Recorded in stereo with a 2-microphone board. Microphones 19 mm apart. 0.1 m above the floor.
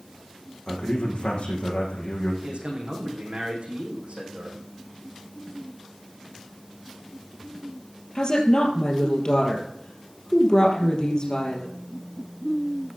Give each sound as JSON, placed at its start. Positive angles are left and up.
{"t": 0.7, "sound": "a man speaking", "side_deg": 75, "distance_m": 5.5}
{"t": 2.4, "sound": "a man speaking", "side_deg": -75, "distance_m": 4.5}
{"t": 8.2, "sound": "a woman speaking", "side_deg": 45, "distance_m": 3.0}